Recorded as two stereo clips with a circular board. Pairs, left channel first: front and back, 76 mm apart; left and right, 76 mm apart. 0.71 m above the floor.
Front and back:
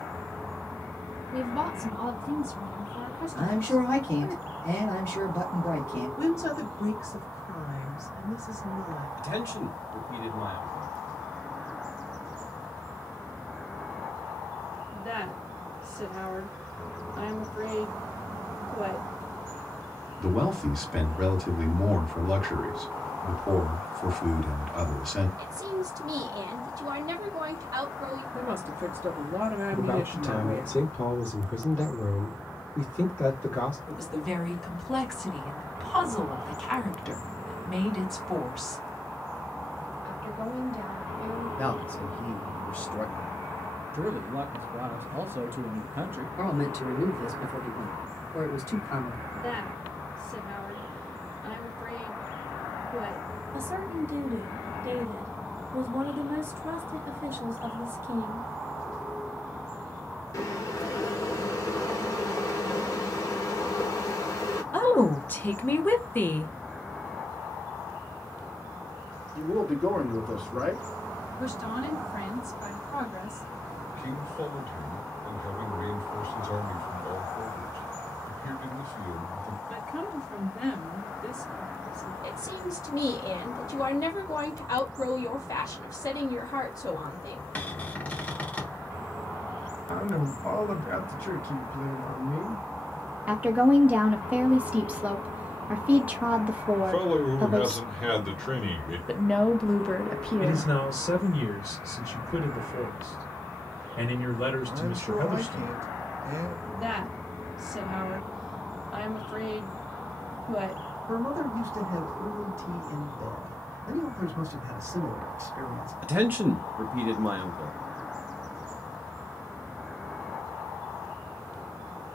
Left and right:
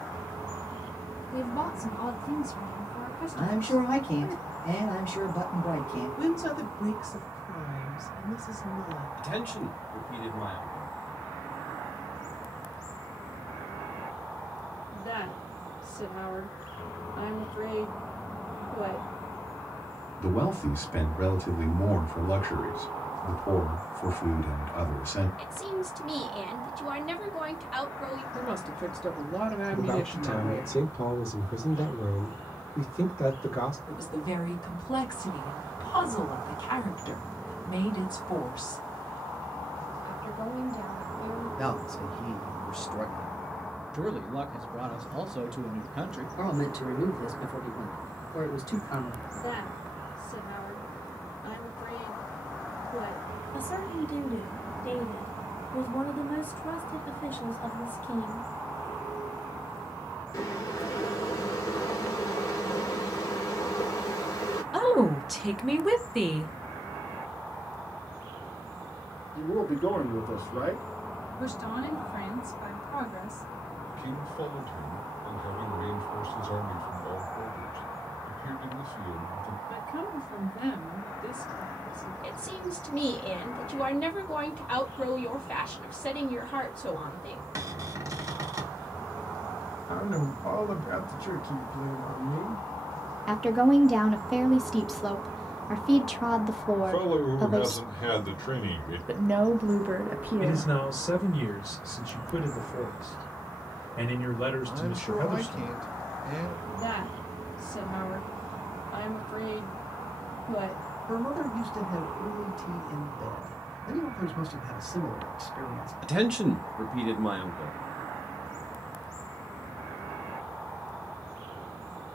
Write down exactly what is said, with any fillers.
We've bought some odd things from him for our Christmas. I'm sure I can't. And I'm sure Button Bright can't. Whims are the breaks of crimes, and this is not. Attention, repeated Miles. Dad, said Howard, I'm afraid... what? The wealthy spent relatively more for luxuries, the poor for food and other essentials. It seems to me, Anne, that you are never going to outgrow your... They must have fixed up a lot of ammunition. About the time that Saint Paul was imprisoned at Rome, we think that the gospel... It was the very complexity and puzzle of the character that made its force. After going down... Balance and he were struggling. Surely luck has brought us also to a new country. Carl meant to remove this before we went, for it was too common. That, said Howard, I'm afraid... what? A certain Dudu, David, was one of the most trusted officials of this king. Oh, take me with thee. You will be going with us, right? Pushed on in France by progress. King followed him, and having reinforced his army from all quarters, appeared in the field with a... But coming from them, this time... It seems to me, Anne, that you are never going to outgrow your fashion of setting your heart so on things. I know all about the trick you played on me. After going down a fairly steep slope, our feet trod the floor a fellow who of hasn't a... had the training. But no bluebird appeared. It is now seven years since you quitted the forest. And in your letters to I'm Mister Sure Heatherstone... Yeah. That, said Howard, I'm afraid... What? Her mother used to have early tea in bed. Many others must have had a similar experience. Attention, repeated my uncle.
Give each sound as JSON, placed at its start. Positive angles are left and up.
{"t": 1.3, "sound": "a woman speaking", "azimuth_deg": 115, "distance_m": 0.6}
{"t": 3.3, "sound": "a man speaking", "azimuth_deg": 45, "distance_m": 1.3}
{"t": 6.2, "sound": "a woman speaking", "azimuth_deg": 45, "distance_m": 1.4}
{"t": 9.2, "sound": "a man speaking", "azimuth_deg": 30, "distance_m": 1.5}
{"t": 14.9, "sound": "a woman speaking", "azimuth_deg": 65, "distance_m": 1.8}
{"t": 20.2, "sound": "a man speaking", "azimuth_deg": 85, "distance_m": 1.2}
{"t": 25.4, "sound": "a woman speaking", "azimuth_deg": 175, "distance_m": 0.9}
{"t": 28.3, "sound": "a woman speaking", "azimuth_deg": 160, "distance_m": 1.0}
{"t": 29.7, "sound": "a man speaking", "azimuth_deg": 60, "distance_m": 1.4}
{"t": 33.9, "sound": "a woman speaking", "azimuth_deg": 85, "distance_m": 1.3}
{"t": 40.0, "sound": "a woman speaking", "azimuth_deg": 60, "distance_m": 2.0}
{"t": 41.6, "sound": "a man speaking", "azimuth_deg": 25, "distance_m": 0.6}
{"t": 43.9, "sound": "a man speaking", "azimuth_deg": -165, "distance_m": 0.5}
{"t": 46.4, "sound": "a man speaking", "azimuth_deg": 50, "distance_m": 1.6}
{"t": 49.3, "sound": "a woman speaking", "azimuth_deg": 75, "distance_m": 1.6}
{"t": 53.5, "sound": "a woman speaking", "azimuth_deg": 140, "distance_m": 1.0}
{"t": 60.3, "sound": "boiling", "azimuth_deg": 45, "distance_m": 1.1}
{"t": 64.7, "sound": "a woman speaking", "azimuth_deg": 0, "distance_m": 0.6}
{"t": 69.3, "sound": "a man speaking", "azimuth_deg": 75, "distance_m": 1.2}
{"t": 71.4, "sound": "a woman speaking", "azimuth_deg": 50, "distance_m": 1.9}
{"t": 73.9, "sound": "a man speaking", "azimuth_deg": 60, "distance_m": 1.8}
{"t": 79.7, "sound": "a woman speaking", "azimuth_deg": 75, "distance_m": 1.8}
{"t": 82.2, "sound": "a woman speaking", "azimuth_deg": 20, "distance_m": 1.7}
{"t": 87.5, "sound": "a cupboard door", "azimuth_deg": -65, "distance_m": 0.5}
{"t": 89.9, "sound": "a man speaking", "azimuth_deg": 60, "distance_m": 2.5}
{"t": 93.3, "sound": "a woman speaking", "azimuth_deg": 175, "distance_m": 0.6}
{"t": 96.8, "sound": "a man speaking", "azimuth_deg": 75, "distance_m": 1.2}
{"t": 99.1, "sound": "a woman speaking", "azimuth_deg": -65, "distance_m": 0.5}
{"t": 100.4, "sound": "a man speaking", "azimuth_deg": 45, "distance_m": 2.0}
{"t": 104.7, "sound": "a man speaking", "azimuth_deg": -170, "distance_m": 0.6}
{"t": 106.7, "sound": "a woman speaking", "azimuth_deg": 95, "distance_m": 1.2}
{"t": 111.1, "sound": "a man speaking", "azimuth_deg": -175, "distance_m": 1.3}
{"t": 116.0, "sound": "a man speaking", "azimuth_deg": -160, "distance_m": 0.6}